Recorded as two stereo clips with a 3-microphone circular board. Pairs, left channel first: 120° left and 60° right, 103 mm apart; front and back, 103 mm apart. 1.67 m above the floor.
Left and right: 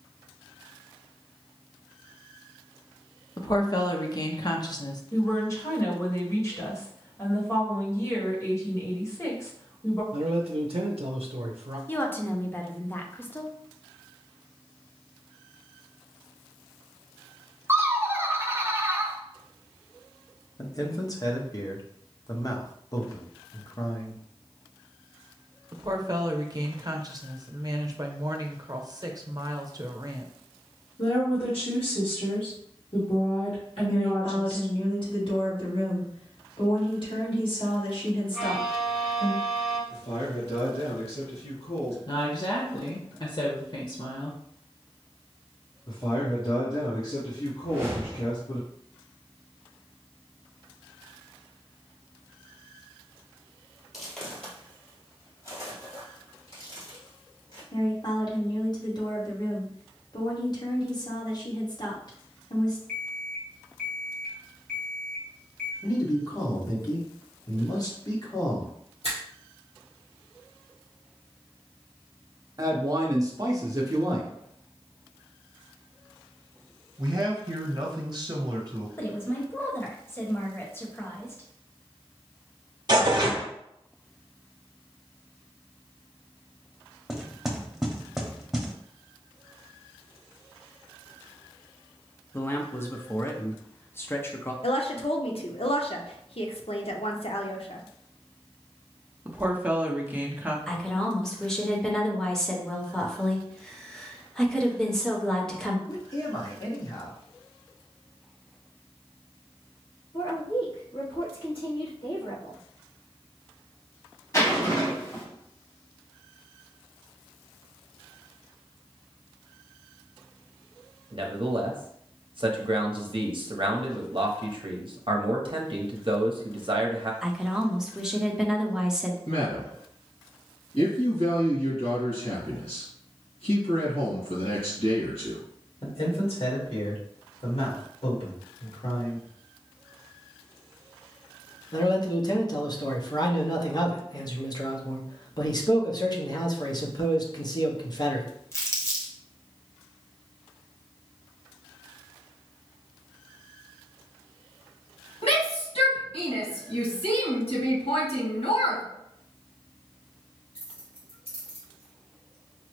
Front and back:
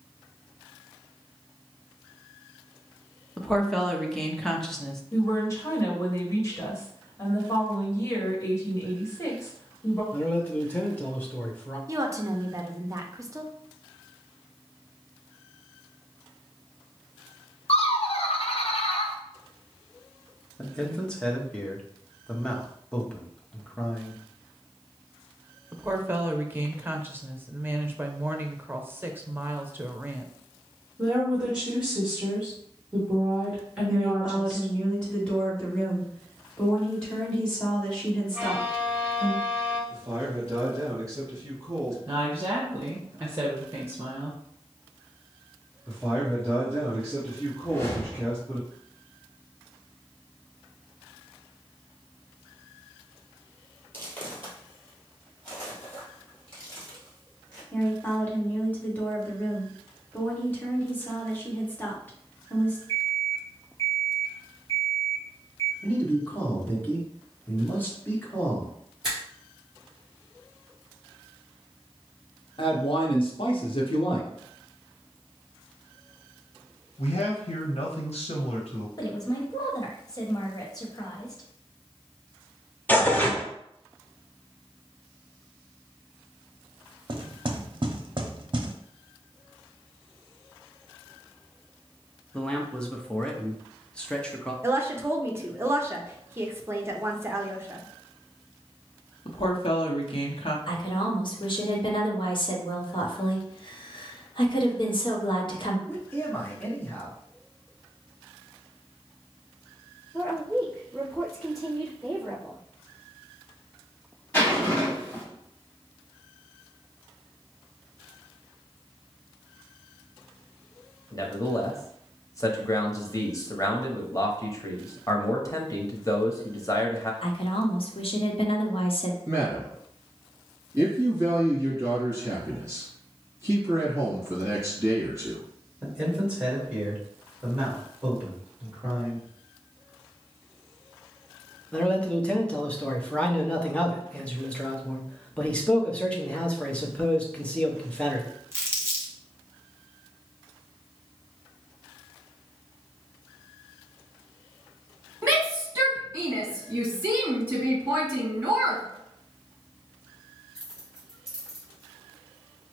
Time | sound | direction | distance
3.4 | a woman speaking | 85° left | 0.6 m
5.1 | a woman speaking | 60° left | 1.3 m
10.1 | a man speaking | 70° right | 0.5 m
11.9 | a woman speaking | 165° left | 0.5 m
17.7 | laughter | 5° left | 0.7 m
20.6 | a man speaking | 80° left | 0.7 m
25.7 | a woman speaking | 110° right | 0.6 m
31.0 | a woman speaking | 100° left | 1.4 m
33.9 | a woman speaking | 80° left | 1.7 m
38.3 | a violin | 155° right | 1.5 m
39.9 | a man speaking | 120° left | 1.9 m
42.1 | a woman speaking | 125° left | 0.9 m
45.9 | a man speaking | 75° left | 1.0 m
47.6 | a whoosh | 30° right | 1.1 m
53.9 | footsteps | 30° left | 1.7 m
57.7 | a woman speaking | 75° left | 1.2 m
62.9 | an alarm clock | 45° left | 1.1 m
65.8 | a man speaking | 70° left | 1.2 m
69.0 | a finger snap | 95° left | 2 m
72.6 | a man speaking | 15° right | 0.7 m
77.0 | a man speaking | 15° right | 1.1 m
79.0 | a woman speaking | 50° left | 1.1 m
82.9 | tearing paper | 65° right | 0.7 m
87.1 | knocking | 145° right | 0.6 m
92.3 | a man speaking | 75° left | 0.6 m
94.6 | a woman speaking | 120° left | 0.6 m
99.2 | a woman speaking | 15° left | 0.7 m
100.7 | a woman speaking | 35° left | 0.9 m
105.9 | a man speaking | 70° left | 1.1 m
110.1 | a woman speaking | 90° left | 2 m
114.3 | a zipper | 70° left | 1.9 m
121.1 | a man speaking | 50° right | 0.8 m
127.2 | a woman speaking | 25° left | 0.7 m
129.3 | a man speaking | 120° left | 2 m
135.8 | a man speaking | 100° left | 1.5 m
141.7 | a man speaking | 80° left | 0.7 m
148.5 | crumpling | 145° left | 0.9 m
155.2 | a shout | 115° left | 1.7 m
160.6 | keys jangling | 95° left | 2 m